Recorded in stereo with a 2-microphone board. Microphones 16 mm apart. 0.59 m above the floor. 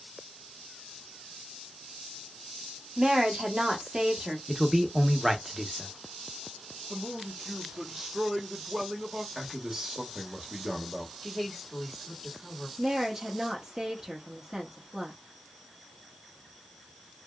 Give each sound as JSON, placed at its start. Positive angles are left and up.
{"t": 3.0, "sound": "a woman speaking", "side_deg": -45, "distance_m": 1.1}
{"t": 4.5, "sound": "a man speaking", "side_deg": -5, "distance_m": 0.7}
{"t": 6.9, "sound": "a man speaking", "side_deg": -15, "distance_m": 1.1}
{"t": 9.3, "sound": "a man speaking", "side_deg": -25, "distance_m": 1.1}
{"t": 11.2, "sound": "a woman speaking", "side_deg": 25, "distance_m": 1.8}
{"t": 12.8, "sound": "a woman speaking", "side_deg": -20, "distance_m": 0.7}